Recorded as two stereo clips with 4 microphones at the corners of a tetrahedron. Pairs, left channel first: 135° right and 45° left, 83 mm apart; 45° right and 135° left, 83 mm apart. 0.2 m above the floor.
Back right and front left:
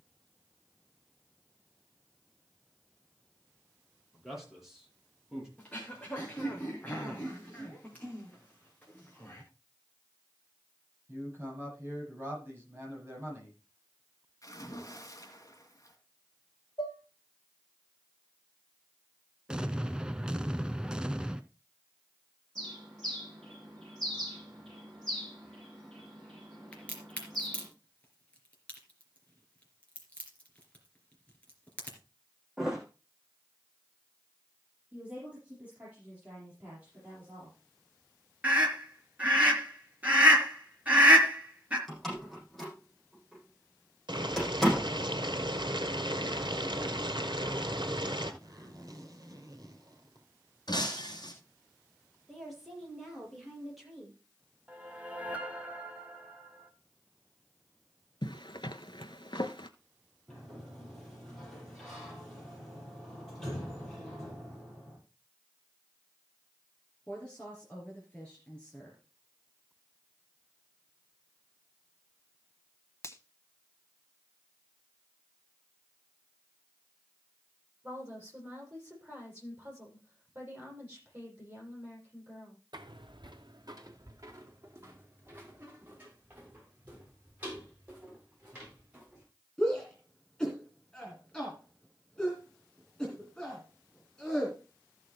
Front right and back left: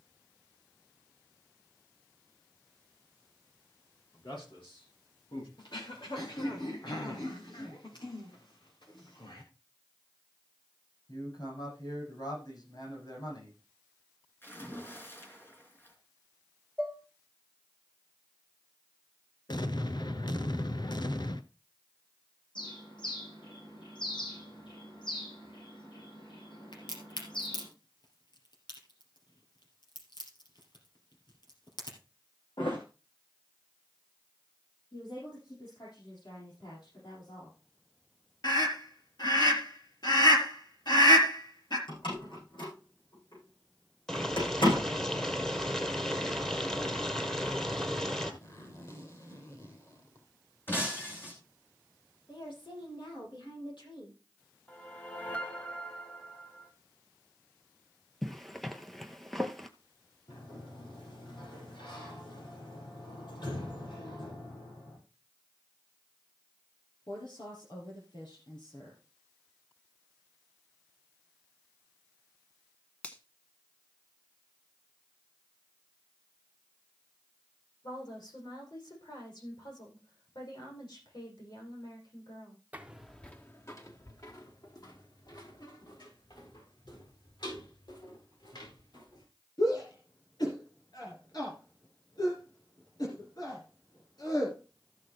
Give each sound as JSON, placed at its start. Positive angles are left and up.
{"t": 4.1, "sound": "a man speaking", "azimuth_deg": -45, "distance_m": 7.5}
{"t": 5.6, "sound": "throat clearing", "azimuth_deg": -65, "distance_m": 3.5}
{"t": 11.1, "sound": "a man speaking", "azimuth_deg": -20, "distance_m": 8.5}
{"t": 14.4, "sound": "a splash", "azimuth_deg": -100, "distance_m": 2.5}
{"t": 16.8, "sound": "dishes clattering", "azimuth_deg": -135, "distance_m": 2.5}
{"t": 19.5, "sound": "an explosion", "azimuth_deg": -35, "distance_m": 0.7}
{"t": 22.6, "sound": "a bird", "azimuth_deg": -50, "distance_m": 8.0}
{"t": 26.7, "sound": "a crack", "azimuth_deg": -65, "distance_m": 3.0}
{"t": 32.6, "sound": "a thud", "azimuth_deg": -40, "distance_m": 3.0}
{"t": 34.9, "sound": "a woman speaking", "azimuth_deg": -25, "distance_m": 6.0}
{"t": 38.4, "sound": "a scream", "azimuth_deg": -25, "distance_m": 4.0}
{"t": 41.9, "sound": "a door slam", "azimuth_deg": -50, "distance_m": 7.5}
{"t": 44.1, "sound": "boiling", "azimuth_deg": 35, "distance_m": 1.5}
{"t": 48.4, "sound": "a zipper", "azimuth_deg": 0, "distance_m": 2.5}
{"t": 50.7, "sound": "breaking glass", "azimuth_deg": -110, "distance_m": 3.0}
{"t": 52.3, "sound": "a woman speaking", "azimuth_deg": -45, "distance_m": 6.5}
{"t": 54.7, "sound": "a whoosh", "azimuth_deg": 0, "distance_m": 1.5}
{"t": 58.2, "sound": "a zipper", "azimuth_deg": -130, "distance_m": 0.8}
{"t": 60.3, "sound": "a sliding door", "azimuth_deg": -50, "distance_m": 5.5}
{"t": 67.1, "sound": "a woman speaking", "azimuth_deg": -60, "distance_m": 3.5}
{"t": 73.0, "sound": "a finger snap", "azimuth_deg": -110, "distance_m": 1.1}
{"t": 77.8, "sound": "a woman speaking", "azimuth_deg": -25, "distance_m": 8.0}
{"t": 82.7, "sound": "footsteps", "azimuth_deg": 65, "distance_m": 1.2}
{"t": 89.6, "sound": "a shout", "azimuth_deg": -55, "distance_m": 3.0}